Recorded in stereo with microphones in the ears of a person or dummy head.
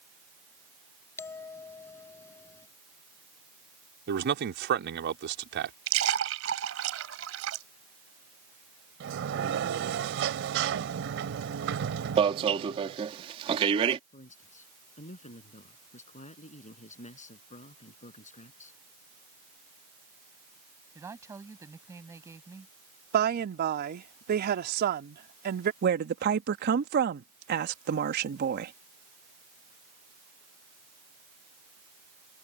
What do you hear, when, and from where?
1.2 s a bell: 15° left (ahead or behind)
4.1 s a man speaking: 60° right (ahead or behind)
5.9 s a splash: 85° right
9.0 s a sliding door: 65° right (ahead or behind)
12.2 s an alarm: 35° right (ahead or behind)
14.1 s a man speaking: 40° left (ahead or behind)
20.9 s a woman speaking: 15° right (ahead or behind)
23.1 s a woman speaking: 50° right (ahead or behind)
25.8 s a woman speaking: 50° right (ahead or behind)